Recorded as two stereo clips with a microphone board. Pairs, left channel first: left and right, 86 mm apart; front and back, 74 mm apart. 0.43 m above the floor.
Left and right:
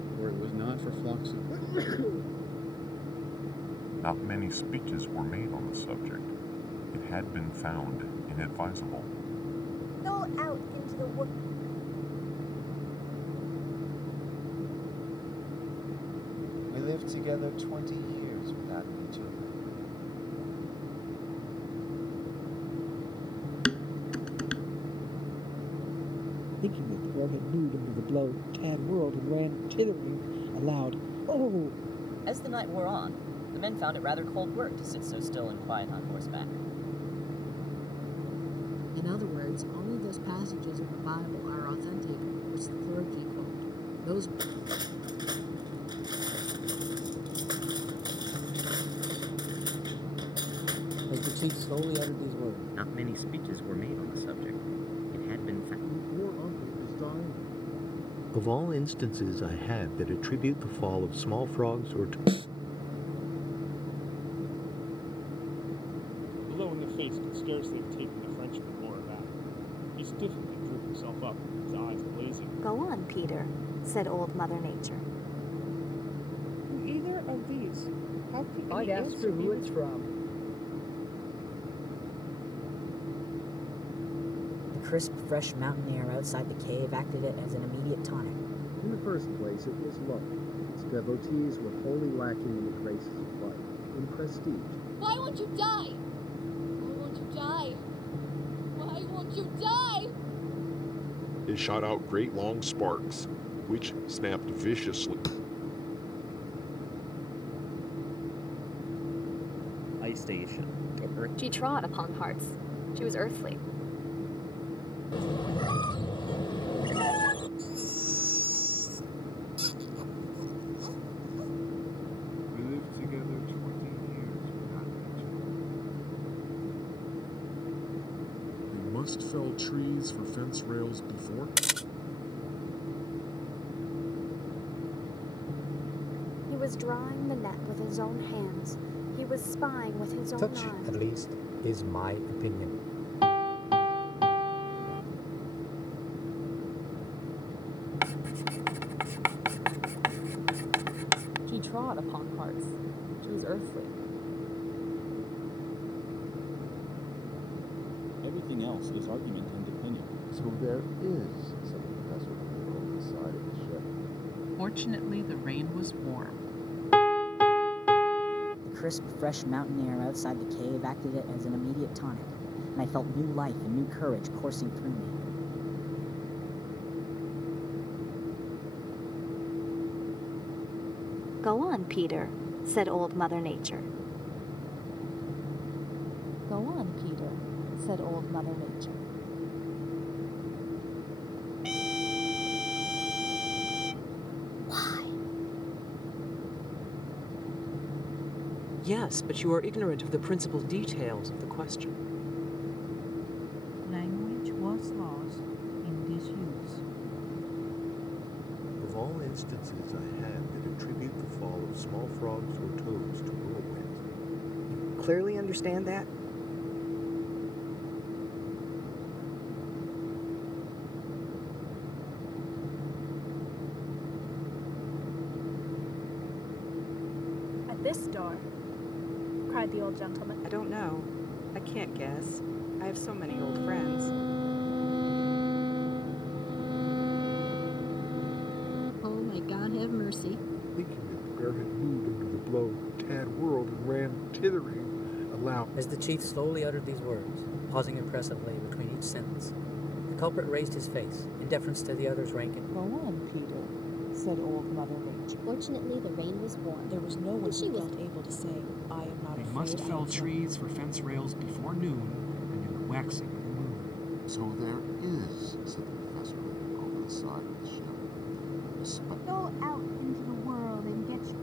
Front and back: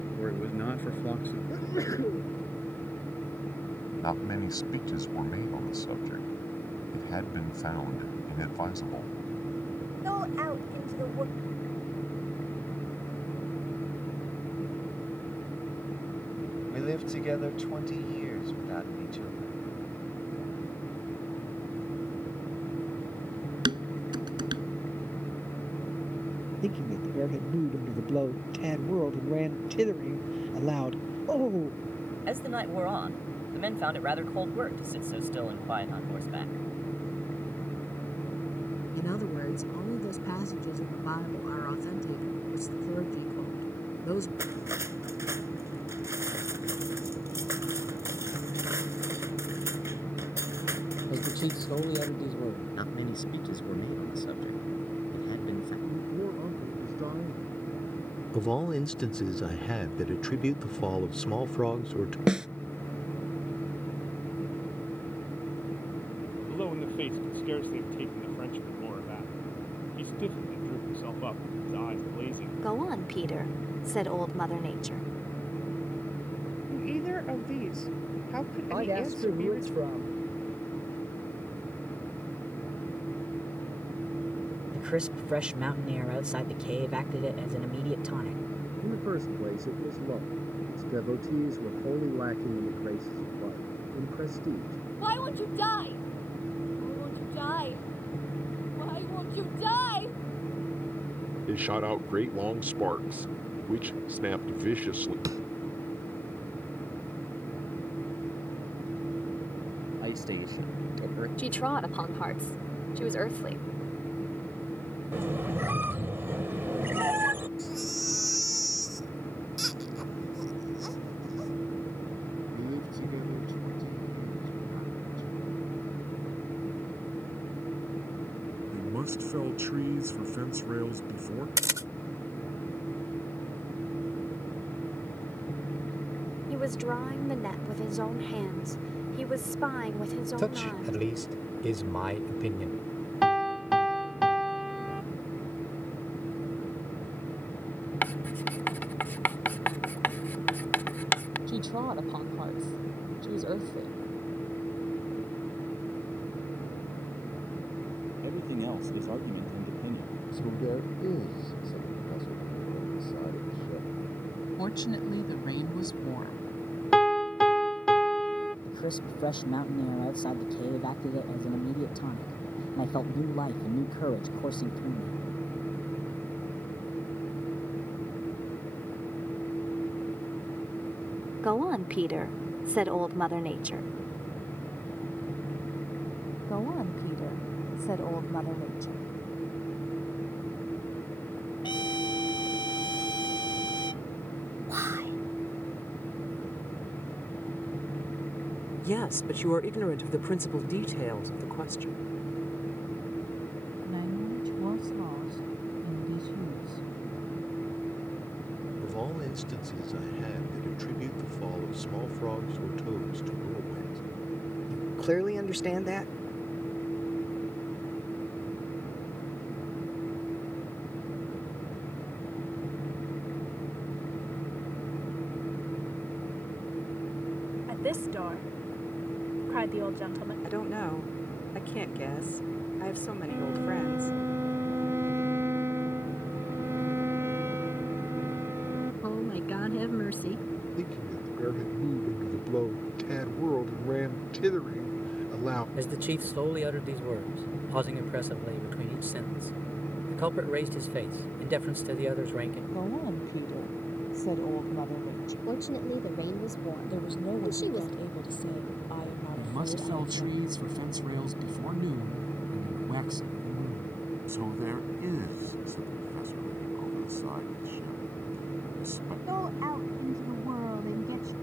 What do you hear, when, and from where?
0.2 s a man speaking: 65° right
1.5 s a sneeze: 45° left
4.0 s a man speaking: 25° left
10.0 s a woman speaking: 135° left
16.7 s a man speaking: 80° right
23.6 s dishes clattering: 170° left
26.6 s a man speaking: 95° right
32.3 s a man speaking: 120° right
38.9 s a woman speaking: 50° right
44.4 s cutlery clinking: 125° right
51.1 s a man speaking: 40° right
52.8 s a man speaking: 20° right
55.9 s a man speaking: 135° left
58.3 s a man speaking: 60° left
62.3 s a snare drum: 100° right
66.4 s a man speaking: 70° right
72.6 s a woman speaking: 80° left
76.7 s a woman speaking: 80° right
78.7 s a woman speaking: 155° left
84.7 s a man speaking: 110° right
88.8 s a man speaking: 135° left
95.0 s a shout: 65° right
101.5 s a man speaking: 175° right
105.2 s tapping: 135° left
110.0 s a man speaking: 145° right
111.4 s a woman speaking: 40° left
115.1 s a squeak: 120° left
117.6 s a baby crying: 90° right
122.5 s a man speaking: 160° right
128.7 s a man speaking: 125° left
131.6 s a camera shutter: 170° right
136.5 s a woman speaking: 85° left
140.4 s a man speaking: 90° left
143.2 s a piano: 95° right
148.0 s writing: 50° right
151.5 s a woman speaking: 155° right
158.2 s a man speaking: 130° right
160.3 s a man speaking: 5° right
164.6 s a woman speaking: 15° left
166.9 s a piano: 65° left
168.7 s a man speaking: straight ahead
181.4 s a woman speaking: 150° right
186.5 s a woman speaking: 55° right
191.6 s a trumpet: 5° right
194.7 s whispering: 130° left
198.8 s a woman speaking: 20° left
203.8 s a woman speaking: 175° left
208.8 s a man speaking: 80° left
214.7 s a man speaking: 90° right
227.7 s a woman speaking: 130° right
230.4 s a woman speaking: 35° left
233.3 s a violin: 125° right
239.0 s a woman speaking: 65° left
240.8 s a man speaking: 60° left
245.8 s a man speaking: 125° left
252.7 s a woman speaking: 40° right
255.5 s a woman speaking: 45° right
256.9 s a woman speaking: straight ahead
259.4 s a man speaking: 170° right
264.3 s a man speaking: 125° right
269.3 s a woman speaking: 140° right